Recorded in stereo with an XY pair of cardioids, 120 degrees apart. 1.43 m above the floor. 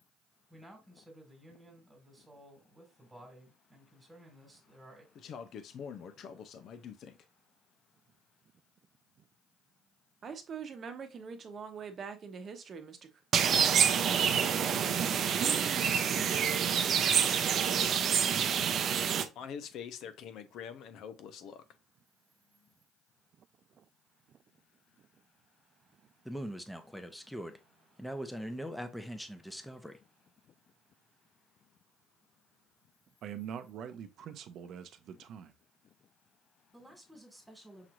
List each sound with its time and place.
0.5 s a man speaking: 5° right, 1.8 m
5.2 s a man speaking: 55° left, 0.5 m
10.2 s a woman speaking: 45° right, 0.9 m
13.3 s a bird: 50° right, 0.5 m
19.4 s a man speaking: 65° left, 0.7 m
26.2 s a man speaking: straight ahead, 0.7 m
33.2 s a man speaking: 65° right, 0.6 m
36.7 s a woman speaking: 10° right, 1.9 m